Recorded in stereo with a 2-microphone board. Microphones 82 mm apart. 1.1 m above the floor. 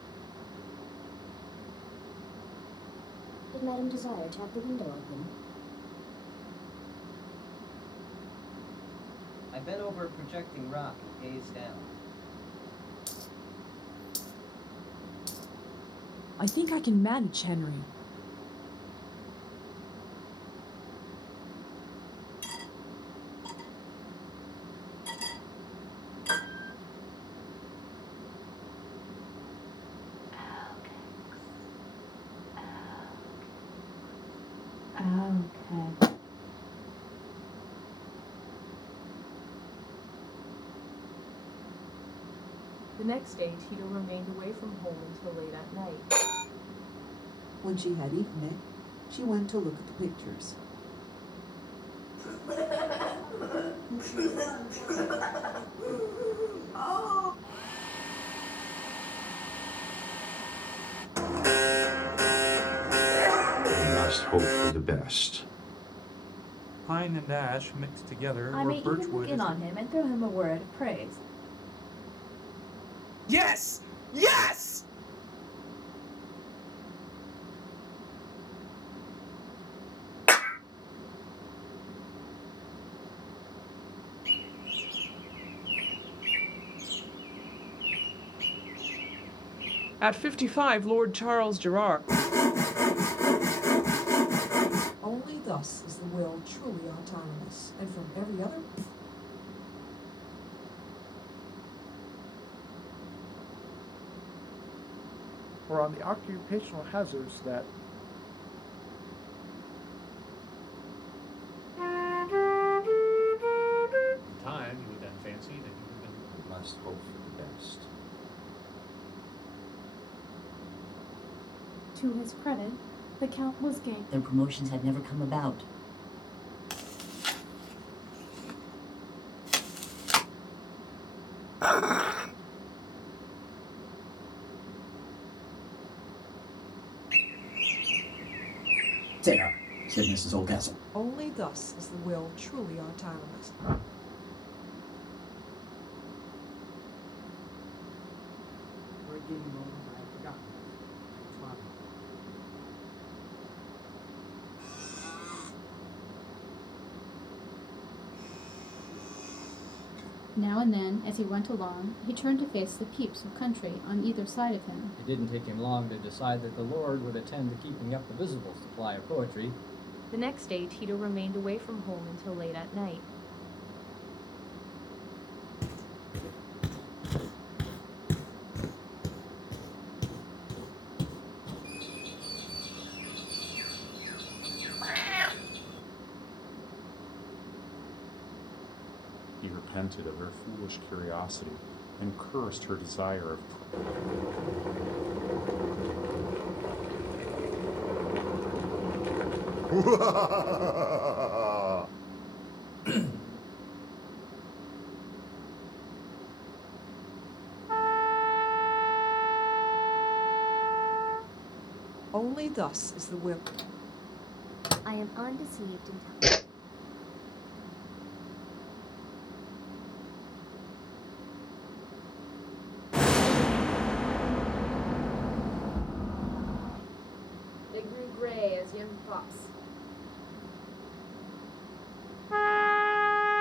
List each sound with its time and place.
3.5 s a woman speaking: 60° left (ahead or behind), 3 m; by 5.4 s 40° left (ahead or behind), 1.5 m
9.5 s a man speaking: 15° left (ahead or behind), 3.5 m
13.1 s a dropped coin: 5° left (ahead or behind), 3.5 m
16.4 s a woman speaking: 55° left (ahead or behind), 0.7 m
22.4 s cutlery clinking: 25° left (ahead or behind), 2.5 m
26.3 s a piano: 55° left (ahead or behind), 1.6 m
30.3 s whispering: 15° left (ahead or behind), 2.5 m
36.0 s a thud: 55° left (ahead or behind), 0.6 m
43.0 s a woman speaking: 45° right (ahead or behind), 2.0 m
46.1 s a phone ringing: 10° left (ahead or behind), 3 m
47.6 s a woman speaking: 60° right (ahead or behind), 2.5 m
52.2 s laughter: 25° left (ahead or behind), 0.9 m
57.4 s a hair dryer: 20° left (ahead or behind), 1.1 m
61.2 s an alarm: 35° right (ahead or behind), 0.5 m
63.7 s a man speaking: 5° left (ahead or behind), 3 m
66.8 s a man speaking: 35° right (ahead or behind), 1.2 m
68.5 s a woman speaking: centre (ahead or behind), 2.0 m
73.3 s a shout: 40° right (ahead or behind), 1.1 m
80.3 s a clap: 20° left (ahead or behind), 1.7 m
84.2 s a bird: 35° right (ahead or behind), 1.0 m
90.0 s a woman speaking: 10° right (ahead or behind), 0.8 m
92.1 s sawing: 35° left (ahead or behind), 2 m
95.0 s a woman speaking: 60° left (ahead or behind), 3 m
98.8 s a snare drum: 25° right (ahead or behind), 1.2 m
105.7 s a man speaking: 25° right (ahead or behind), 1.2 m
111.8 s a flute: 20° right (ahead or behind), 0.9 m
114.2 s a man speaking: 5° right (ahead or behind), 3.5 m
116.3 s a man speaking: 65° right (ahead or behind), 2.5 m
122.0 s a woman speaking: 50° left (ahead or behind), 2.0 m
124.1 s a man speaking: 5° right (ahead or behind), 3.5 m
126.7 s chewing: centre (ahead or behind), 3 m
131.6 s dishes clattering: 10° right (ahead or behind), 0.6 m
137.1 s a bird: 35° left (ahead or behind), 0.9 m
139.2 s a man speaking: 50° right (ahead or behind), 2.5 m
140.9 s a woman speaking: 10° left (ahead or behind), 1.3 m
143.6 s a whoosh: 75° right (ahead or behind), 0.6 m
149.1 s a man speaking: 20° right (ahead or behind), 2.5 m
154.6 s a squeak: 15° left (ahead or behind), 3 m
160.4 s a woman speaking: 70° left (ahead or behind), 1.5 m
165.0 s a man speaking: 60° left (ahead or behind), 1.8 m
170.1 s a woman speaking: 10° right (ahead or behind), 1.0 m
175.6 s footsteps: 30° right (ahead or behind), 1.5 m; by 181.6 s 55° left (ahead or behind), 3 m
181.6 s a bird: 75° left (ahead or behind), 3.5 m
184.8 s a cat meowing: 20° right (ahead or behind), 0.6 m
189.4 s a man speaking: 65° left (ahead or behind), 1.3 m
193.7 s boiling: 25° right (ahead or behind), 2.5 m
199.7 s laughter: 45° right (ahead or behind), 0.8 m
202.8 s throat clearing: 35° left (ahead or behind), 3 m
207.7 s a trumpet: 55° right (ahead or behind), 0.8 m
212.1 s a woman speaking: 10° right (ahead or behind), 0.9 m
213.5 s a microwave: 70° left (ahead or behind), 1.2 m
214.8 s a woman speaking: 45° right (ahead or behind), 0.8 m
216.2 s a whoosh: 5° left (ahead or behind), 0.6 m
222.9 s a whoosh: 10° left (ahead or behind), 0.6 m
227.7 s a woman speaking: 70° left (ahead or behind), 3.5 m
232.3 s a trumpet: centre (ahead or behind), 0.6 m